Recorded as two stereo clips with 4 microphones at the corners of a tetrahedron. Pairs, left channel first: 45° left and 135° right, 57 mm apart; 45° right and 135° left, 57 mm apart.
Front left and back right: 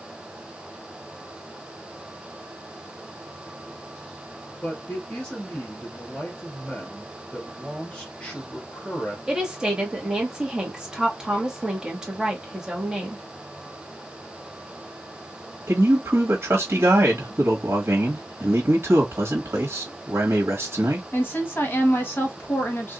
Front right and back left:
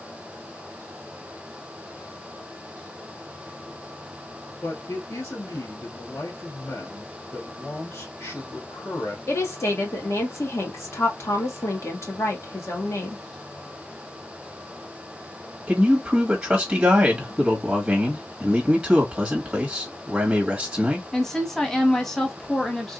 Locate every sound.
4.6 s a man speaking: 25° right, 1.5 m
9.3 s a woman speaking: 60° right, 1.6 m
15.7 s a man speaking: 150° right, 1.5 m
21.1 s a woman speaking: 35° left, 1.0 m